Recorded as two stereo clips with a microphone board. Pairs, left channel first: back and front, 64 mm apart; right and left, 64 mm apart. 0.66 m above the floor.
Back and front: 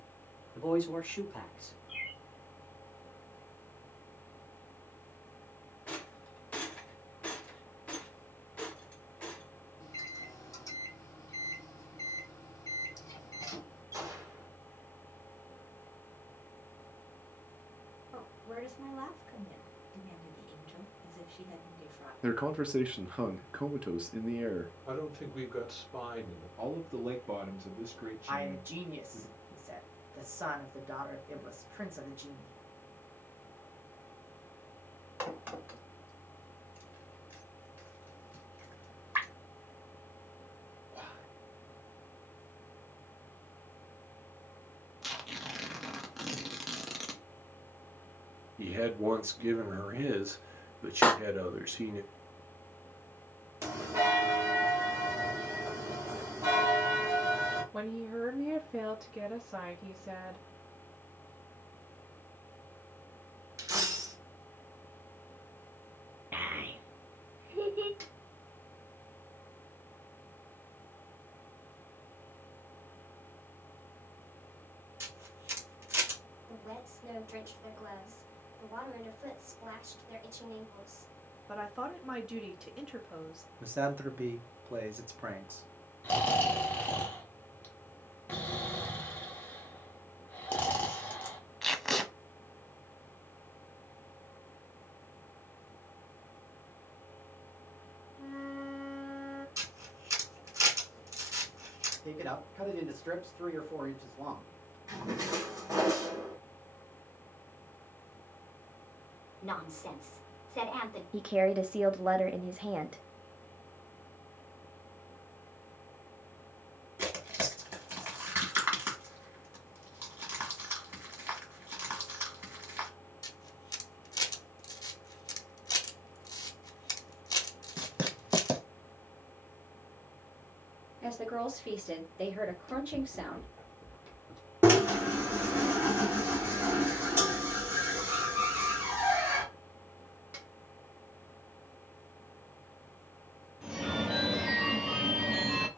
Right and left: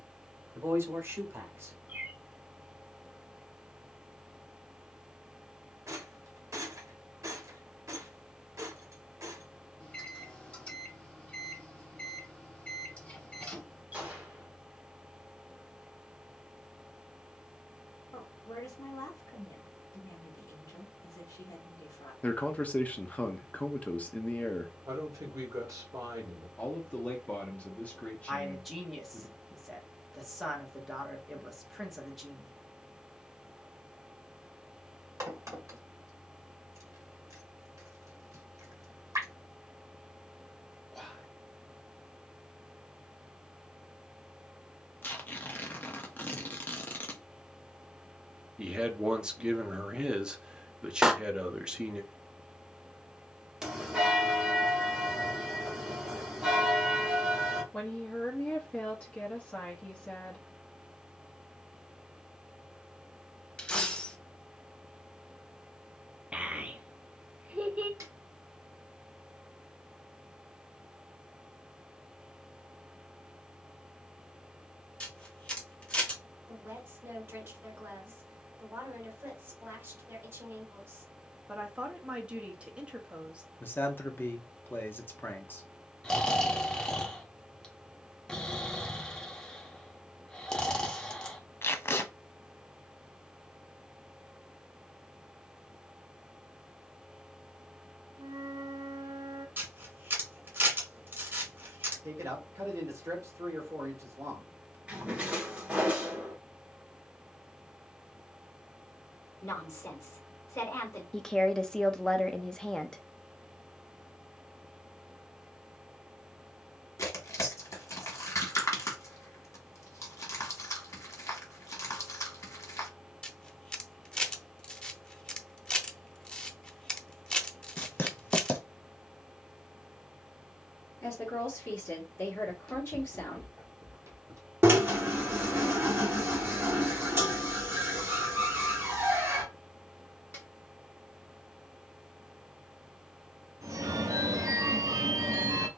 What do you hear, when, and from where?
0.6 s a man speaking: 120° left, 1.0 m
1.9 s a bird: 75° left, 0.8 m
5.9 s a rattle: 110° left, 1.0 m
9.8 s a microwave: 160° right, 1.0 m
13.9 s a gunshot: 25° left, 1.4 m
18.1 s a woman speaking: 70° right, 1.5 m
22.2 s a man speaking: 55° right, 0.7 m
24.9 s a man speaking: 85° left, 1.5 m
26.6 s a man speaking: 35° right, 0.8 m
28.3 s a man speaking: 5° right, 1.3 m
35.2 s a crack: 55° left, 1.8 m
40.9 s whispering: 10° right, 0.9 m
45.0 s tearing paper: 90° right, 0.8 m
48.6 s a man speaking: 15° left, 0.7 m
51.0 s a door slam: 160° left, 0.6 m
53.6 s a bell: 10° left, 1.6 m
57.7 s a woman speaking: 70° right, 1.0 m
63.6 s a dropped coin: 20° right, 0.8 m
66.3 s a child speaking: 30° left, 0.6 m
68.0 s a snare drum: 50° left, 1.6 m
75.0 s a camera shutter: 30° right, 1.3 m
76.5 s a woman speaking: 40° left, 2 m
81.5 s a woman speaking: 55° left, 0.9 m
83.6 s a man speaking: 50° right, 0.9 m
86.0 s snoring: 155° right, 0.9 m
91.6 s tape being pulled: 100° right, 0.6 m
98.2 s a flute: 100° left, 0.6 m
99.6 s a camera shutter: 30° left, 2.5 m
102.0 s a man speaking: 50° left, 1.7 m
104.9 s a splash: 20° left, 1.7 m
109.4 s a woman speaking: 120° right, 1.6 m
111.1 s a woman speaking: 35° right, 0.5 m
117.0 s tearing paper: 55° right, 1.4 m
123.2 s a camera shutter: 170° right, 0.6 m
127.8 s writing: 55° right, 0.6 m
131.0 s a woman speaking: 55° right, 1.7 m
132.5 s running footsteps: 20° right, 1.3 m; by 134.5 s 80° left, 1.2 m
134.6 s a drill: 45° left, 1.9 m
140.3 s a snare drum: 50° right, 1.6 m
143.6 s a phone ringing: 80° left, 0.5 m